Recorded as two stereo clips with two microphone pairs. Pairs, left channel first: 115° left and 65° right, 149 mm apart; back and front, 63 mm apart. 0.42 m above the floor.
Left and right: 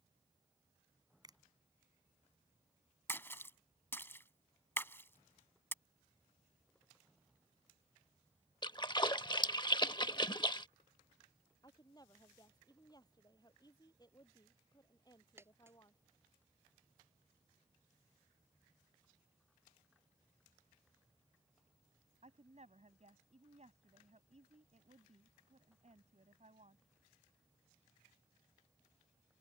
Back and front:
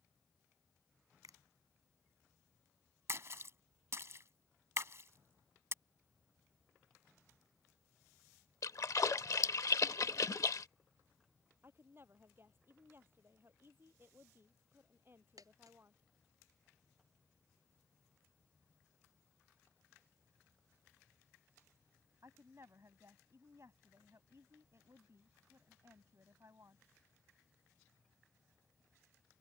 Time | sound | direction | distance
1.2 | a finger snap | 5° right | ?
3.1 | a splash | 40° left | ?
8.6 | a splash | 170° left | ?
11.6 | a woman speaking | 50° left | ?
15.4 | a dropped coin | 10° left | ?
22.2 | a woman speaking | 30° right | ?